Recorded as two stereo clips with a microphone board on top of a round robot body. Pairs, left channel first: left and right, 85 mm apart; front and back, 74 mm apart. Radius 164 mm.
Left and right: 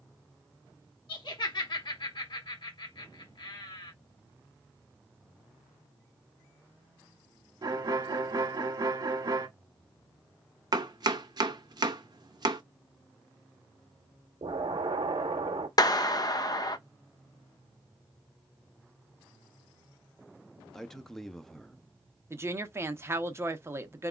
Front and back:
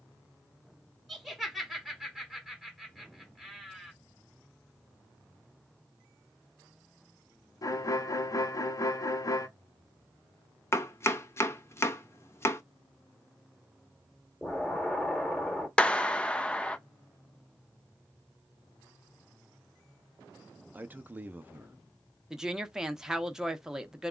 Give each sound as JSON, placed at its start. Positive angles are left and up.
{"t": 1.1, "sound": "laughter", "azimuth_deg": 90, "distance_m": 2.0}
{"t": 7.6, "sound": "a violin", "azimuth_deg": -45, "distance_m": 1.1}
{"t": 10.7, "sound": "chopping", "azimuth_deg": -55, "distance_m": 0.9}
{"t": 14.4, "sound": "an explosion", "azimuth_deg": -80, "distance_m": 1.2}
{"t": 15.8, "sound": "a clap", "azimuth_deg": 70, "distance_m": 0.8}
{"t": 20.7, "sound": "a man speaking", "azimuth_deg": 170, "distance_m": 0.7}
{"t": 22.3, "sound": "a woman speaking", "azimuth_deg": -105, "distance_m": 1.1}